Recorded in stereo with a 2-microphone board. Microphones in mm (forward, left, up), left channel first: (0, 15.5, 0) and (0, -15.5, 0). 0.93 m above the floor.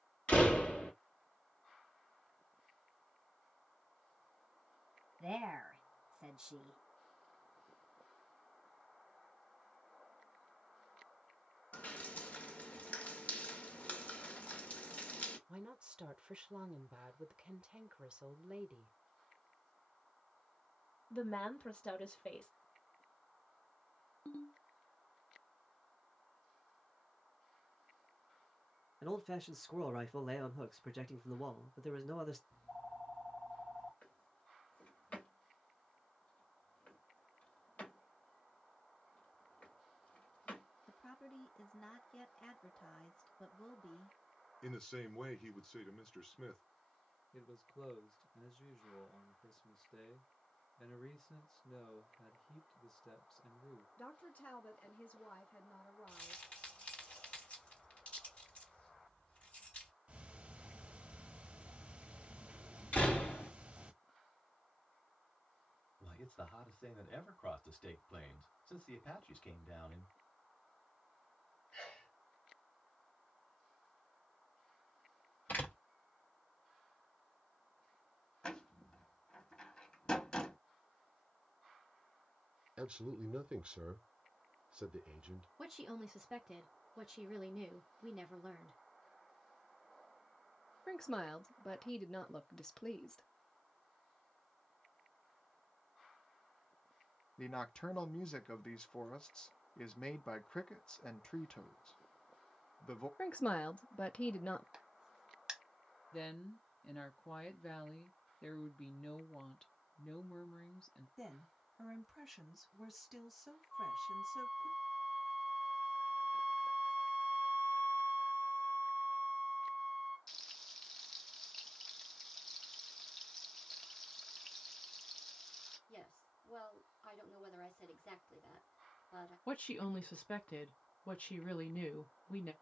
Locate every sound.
0.3 s a door slam: 40° left (ahead or behind), 1.5 m
5.2 s a woman speaking: 15° right (ahead or behind), 1.0 m
11.7 s dripping: 60° left (ahead or behind), 0.9 m
15.5 s a woman speaking: 35° right (ahead or behind), 0.6 m
21.1 s a woman speaking: 35° left (ahead or behind), 1.1 m
24.2 s a ringtone: 60° left (ahead or behind), 0.7 m
29.0 s a man speaking: centre (ahead or behind), 0.6 m
32.5 s a phone ringing: 60° left (ahead or behind), 1.5 m
34.0 s a drawer: 50° left (ahead or behind), 1.5 m
40.9 s a woman speaking: 25° left (ahead or behind), 1.2 m
44.6 s a man speaking: 15° left (ahead or behind), 0.9 m
47.3 s a man speaking: 15° left (ahead or behind), 1.1 m
54.0 s a woman speaking: 55° left (ahead or behind), 1.1 m
56.1 s keys jangling: 45° left (ahead or behind), 1.9 m
60.1 s ticking: 35° right (ahead or behind), 0.7 m
62.9 s a door slam: 50° left (ahead or behind), 1.8 m
66.0 s a man speaking: 40° left (ahead or behind), 1.7 m
71.7 s a sneeze: 25° left (ahead or behind), 1.6 m
75.5 s a door slam: 65° left (ahead or behind), 1.3 m
78.4 s a door slam: 30° left (ahead or behind), 0.8 m
82.8 s a man speaking: 35° right (ahead or behind), 0.5 m
85.6 s a woman speaking: 5° right (ahead or behind), 0.7 m
90.9 s a woman speaking: 15° left (ahead or behind), 0.7 m
97.4 s a man speaking: 25° left (ahead or behind), 0.7 m
103.2 s a woman speaking: 40° left (ahead or behind), 0.5 m
104.7 s a crack: 20° right (ahead or behind), 1.0 m
106.1 s a woman speaking: 25° left (ahead or behind), 0.7 m
111.2 s a woman speaking: centre (ahead or behind), 1.5 m
113.7 s a flute: 50° left (ahead or behind), 1.9 m
120.3 s frying: 10° left (ahead or behind), 0.6 m
125.9 s a woman speaking: 35° left (ahead or behind), 1.9 m
129.5 s a woman speaking: 45° left (ahead or behind), 0.8 m